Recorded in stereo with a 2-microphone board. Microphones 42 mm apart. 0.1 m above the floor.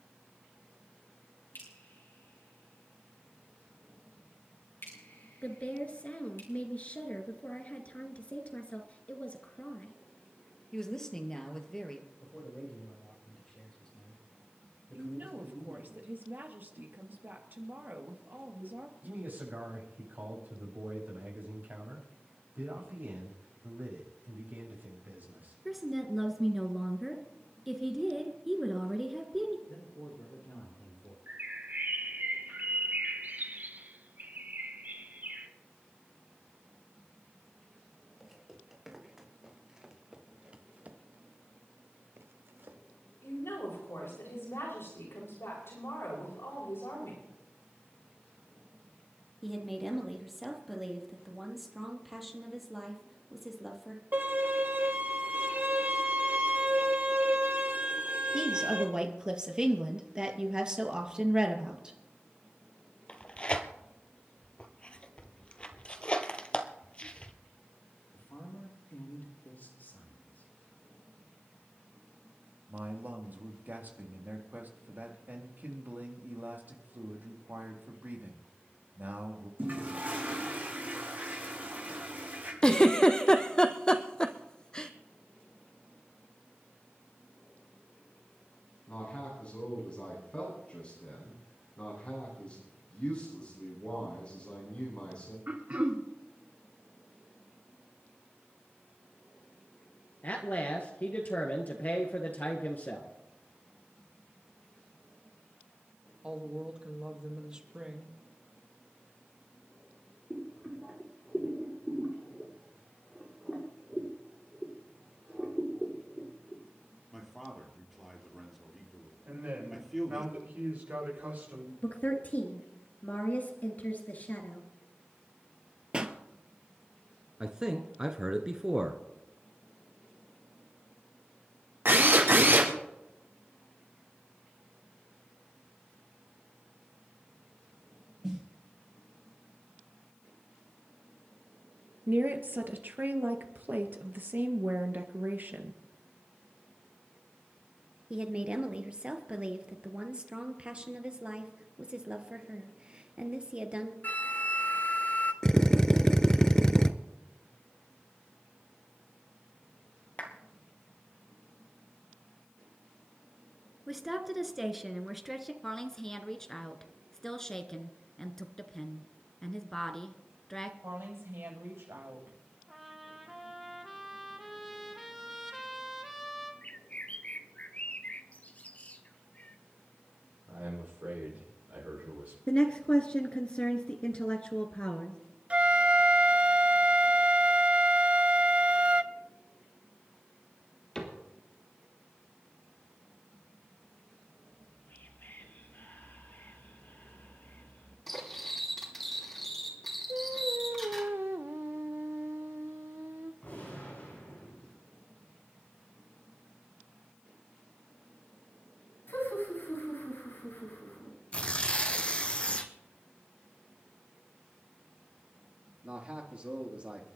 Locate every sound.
1.6 s dripping: 70° left (ahead or behind), 3.5 m
5.4 s a woman speaking: 35° left (ahead or behind), 1.8 m
10.7 s a woman speaking: 15° left (ahead or behind), 2 m
12.2 s a man speaking: 15° left (ahead or behind), 8 m
14.9 s a woman speaking: 50° right (ahead or behind), 2.5 m
19.0 s a man speaking: 50° right (ahead or behind), 8 m
25.6 s a woman speaking: 5° right (ahead or behind), 1.5 m
29.7 s a man speaking: 50° left (ahead or behind), 4 m
31.3 s a bird: 45° right (ahead or behind), 1.0 m
38.2 s footsteps: 5° right (ahead or behind), 4.5 m; by 42.8 s 55° right (ahead or behind), 1.8 m
43.2 s a woman speaking: 80° left, 9 m
49.4 s a woman speaking: 5° right (ahead or behind), 3 m
54.1 s a violin: 50° right (ahead or behind), 5.5 m
58.3 s a woman speaking: 20° right (ahead or behind), 2.5 m
63.1 s tearing paper: 25° left (ahead or behind), 1.2 m
68.1 s a woman speaking: 55° left (ahead or behind), 3.5 m
72.7 s a man speaking: 50° right (ahead or behind), 3.5 m
79.6 s a toilet flushing: 50° right (ahead or behind), 4.5 m
82.6 s a giggle: 20° left (ahead or behind), 1.2 m
88.9 s a man speaking: 30° left (ahead or behind), 10 m
95.5 s throat clearing: 45° right (ahead or behind), 3 m
100.2 s a man speaking: 45° left (ahead or behind), 1.9 m
106.2 s a woman speaking: 25° right (ahead or behind), 3 m
110.3 s boiling: 10° right (ahead or behind), 8 m
117.1 s a man speaking: 5° right (ahead or behind), 3 m
119.2 s a man speaking: 45° right (ahead or behind), 8.5 m
121.8 s a woman speaking: 45° left (ahead or behind), 2 m
125.9 s a pop: 25° right (ahead or behind), 1.1 m
127.4 s a man speaking: 20° right (ahead or behind), 1.1 m
131.8 s a drill: 65° right (ahead or behind), 5 m
138.2 s a snare drum: 15° right (ahead or behind), 2.5 m
142.1 s a woman speaking: 50° right (ahead or behind), 2 m
148.1 s a woman speaking: 25° right (ahead or behind), 1.8 m
154.0 s a flute: 45° left (ahead or behind), 0.8 m
155.4 s a drill: 15° left (ahead or behind), 0.7 m
160.2 s a clap: 35° left (ahead or behind), 2 m
163.9 s a woman speaking: 5° right (ahead or behind), 1.4 m
165.6 s a woman speaking: 10° left (ahead or behind), 1.2 m
170.8 s a woman speaking: 80° right, 8 m
172.7 s a trumpet: 5° right (ahead or behind), 1.8 m
176.6 s a bird: 35° left (ahead or behind), 1.0 m
180.5 s a man speaking: 45° right (ahead or behind), 6.5 m
182.5 s a woman speaking: 25° left (ahead or behind), 1.3 m
185.5 s a flute: 30° right (ahead or behind), 0.5 m
190.9 s a cupboard door: 15° left (ahead or behind), 3 m
194.4 s whispering: 50° left (ahead or behind), 1.8 m
198.1 s cutlery clinking: 5° left (ahead or behind), 3 m
200.1 s singing: 75° right (ahead or behind), 1.2 m
203.4 s a gunshot: 40° left (ahead or behind), 9.5 m
209.1 s laughter: 60° left (ahead or behind), 8 m
211.3 s tearing paper: 30° left (ahead or behind), 1.2 m
215.8 s a man speaking: 30° right (ahead or behind), 4 m